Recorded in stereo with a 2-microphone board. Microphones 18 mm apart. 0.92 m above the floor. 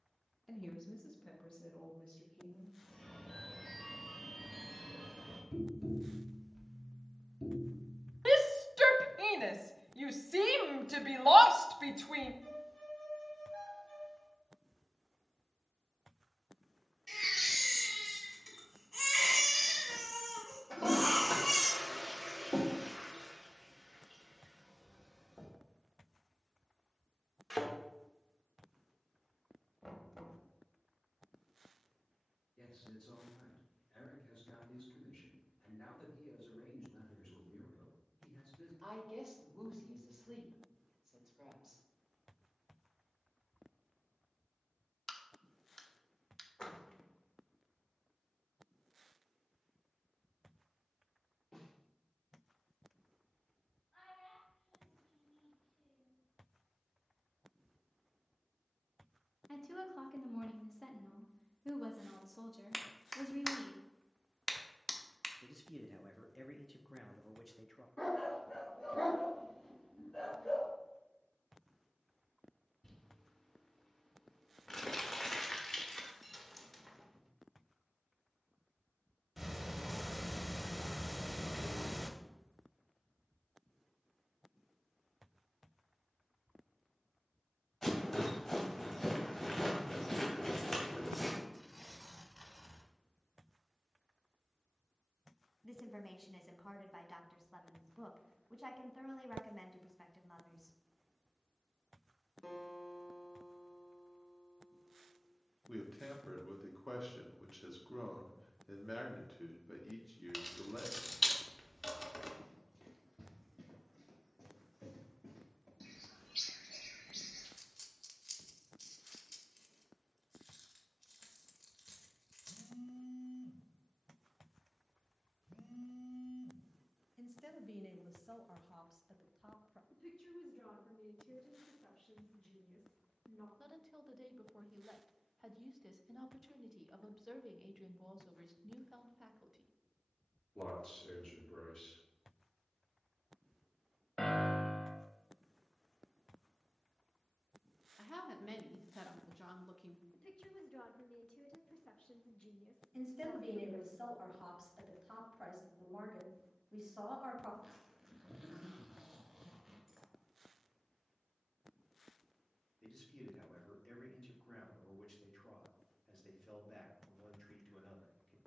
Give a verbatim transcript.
And here's Missus Pepper, said old Mister King. Mister Penis, you seem to be lost between... Yes, it's all right. Eric has got his commission, and now that he has arranged matters with Miracle, he has business. I guess the woozy is asleep, said Scraps. At two o'clock in the morning, the sentinel, who was an old soldier, was relieved. They disputed, however, every inch of ground over which they trod. This information is imparted by Doctor Slemon's book, which I can thoroughly recommend to prospective mothers. We have tampered with a question which has grown in magnitude by each year's delay. Instead of being able to sew our hops at the top... The picture was drawn from the Intuitive Perceptions genius. Not, not until the day before he left had Eustace an opportunity of observing Adrian Bolsover's newfound faculty. Lots, answered Bryce. I haven't many, said Uncle John, looking... The picture was drawn from the Intuitive Perceptions genius. Instead of being able to sell our hops at the top price of the market, we saw our profit. They disputed, however, every inch of ground over which they trod, as they fell back from one tree to another.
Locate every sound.
0.5 s a woman speaking: 5° left (ahead or behind), 0.7 m; by 2.7 s 70° left (ahead or behind), 2.5 m
2.8 s a phone ringing: 45° left (ahead or behind), 1.1 m
5.5 s tapping: 25° left (ahead or behind), 0.9 m
8.2 s a shout: 55° right (ahead or behind), 0.5 m
12.4 s a violin: 75° left (ahead or behind), 1.3 m
17.1 s a baby crying: 20° left (ahead or behind), 3 m
20.7 s a toilet flushing: 80° left, 1.8 m
27.5 s a thud: 65° left (ahead or behind), 0.9 m
29.8 s knocking: 5° left (ahead or behind), 1.0 m
32.6 s a man speaking: 55° left (ahead or behind), 3 m
38.8 s a woman speaking: 10° right (ahead or behind), 3 m
45.1 s a crack: 35° left (ahead or behind), 0.8 m
46.6 s a splash: 70° left (ahead or behind), 1.1 m
51.5 s a snare drum: 45° left (ahead or behind), 3 m
53.9 s a child speaking: 50° left (ahead or behind), 3.5 m
59.5 s a woman speaking: 15° left (ahead or behind), 1.0 m
62.7 s a clap: 30° left (ahead or behind), 0.8 m
65.4 s a man speaking: 20° left (ahead or behind), 0.5 m
68.0 s a dog barking: 60° left (ahead or behind), 2.5 m
72.8 s crumpling: 30° left (ahead or behind), 1.1 m
76.2 s a dropped coin: 15° left (ahead or behind), 0.6 m
79.4 s ticking: 5° right (ahead or behind), 0.8 m
87.8 s a rattle: 25° left (ahead or behind), 2.5 m
91.5 s tearing paper: 20° right (ahead or behind), 0.9 m
95.6 s a woman speaking: 20° right (ahead or behind), 0.9 m
102.4 s a guitar: 70° left (ahead or behind), 1.8 m
105.7 s a man speaking: 10° left (ahead or behind), 0.8 m
110.3 s keys jangling: 20° left (ahead or behind), 0.8 m
112.4 s running footsteps: 5° left (ahead or behind), 1.2 m; by 115.7 s 10° left (ahead or behind), 3 m
115.8 s a bird: 80° left, 1.1 m
117.6 s a dropped coin: 5° left (ahead or behind), 0.7 m
122.5 s a phone buzzing: 35° right (ahead or behind), 1.4 m
127.2 s a woman speaking: 25° right (ahead or behind), 0.7 m
129.9 s a woman speaking: 60° left (ahead or behind), 1.6 m
133.6 s a woman speaking: 20° right (ahead or behind), 0.7 m
140.6 s a man speaking: 50° left (ahead or behind), 2 m
144.2 s a piano: 35° left (ahead or behind), 0.9 m
148.0 s a woman speaking: 35° left (ahead or behind), 0.8 m
150.1 s a woman speaking: 70° left (ahead or behind), 0.9 m
152.9 s a woman speaking: 30° right (ahead or behind), 1.9 m
157.6 s a zipper: 20° right (ahead or behind), 1.7 m
162.8 s a man speaking: 35° left (ahead or behind), 1.7 m